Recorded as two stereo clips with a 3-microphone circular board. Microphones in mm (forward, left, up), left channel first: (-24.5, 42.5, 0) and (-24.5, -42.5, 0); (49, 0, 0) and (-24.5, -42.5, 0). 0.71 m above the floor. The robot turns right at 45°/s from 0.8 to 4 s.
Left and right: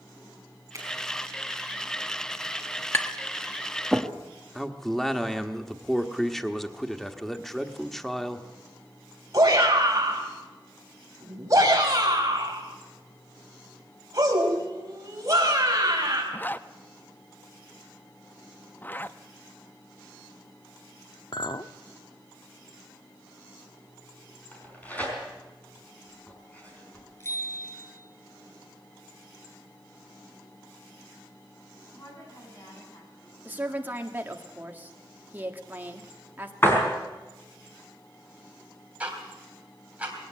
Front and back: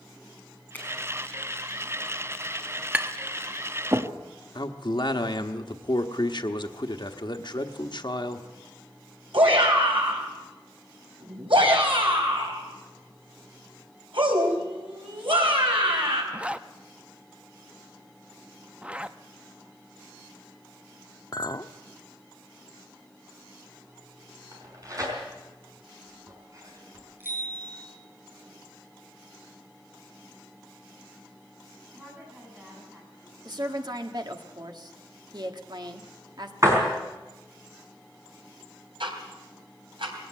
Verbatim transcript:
How glad I am that the poor creature was acquitted after that dreadful trial. The servants are in bed, of course, he explained. As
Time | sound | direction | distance
0.7 | a finger snap | 40° right | 5.5 m
2.9 | tapping | 140° left | 1.3 m
4.5 | a man speaking | 5° left | 1.2 m
9.3 | a shout | 140° right | 5 m
16.3 | a zipper | 140° left | 0.6 m
21.3 | a clink | 70° left | 0.6 m
24.5 | tearing paper | 160° left | 4.5 m
27.2 | a bicycle bell | 145° left | 8.5 m
31.9 | a woman speaking | 135° left | 7 m
33.5 | a woman speaking | 155° right | 1.8 m
36.6 | a door slam | 155° left | 4.5 m
39.0 | ticking | 165° right | 3 m